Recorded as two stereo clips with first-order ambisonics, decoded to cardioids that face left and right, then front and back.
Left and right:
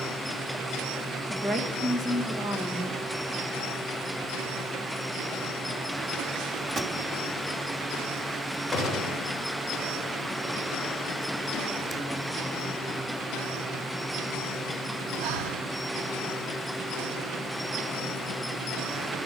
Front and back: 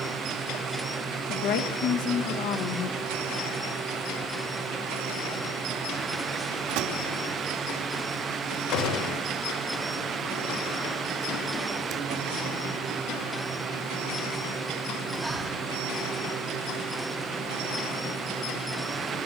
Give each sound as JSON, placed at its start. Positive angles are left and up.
{"t": 1.3, "sound": "a woman speaking", "azimuth_deg": -15, "distance_m": 1.7}
{"t": 6.8, "sound": "a pop", "azimuth_deg": -160, "distance_m": 1.4}
{"t": 8.7, "sound": "a gunshot", "azimuth_deg": 5, "distance_m": 3.5}
{"t": 15.2, "sound": "breathing", "azimuth_deg": -95, "distance_m": 1.5}